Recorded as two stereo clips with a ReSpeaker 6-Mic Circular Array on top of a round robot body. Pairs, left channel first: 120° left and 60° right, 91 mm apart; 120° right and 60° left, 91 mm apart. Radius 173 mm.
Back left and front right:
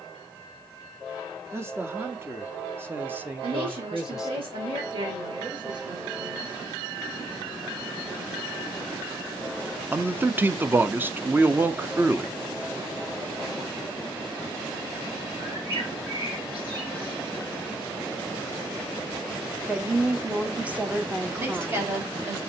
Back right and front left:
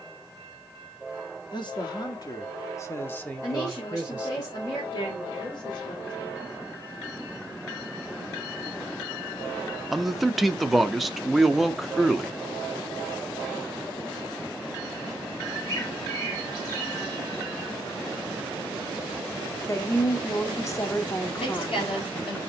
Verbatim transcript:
As the hunter, says Saint John Chrysostom. On the thirteenth of August, we awoke early. That you won't be severed by a car.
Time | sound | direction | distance
1.5 | a man speaking | 115° right | 2 m
3.4 | a woman speaking | 70° right | 4 m
4.9 | a woman speaking | 90° right | 3 m
9.9 | a man speaking | 30° right | 0.8 m
15.4 | a bird | 70° right | 4 m
19.7 | a woman speaking | 120° right | 1.4 m
21.4 | a woman speaking | 125° right | 3.5 m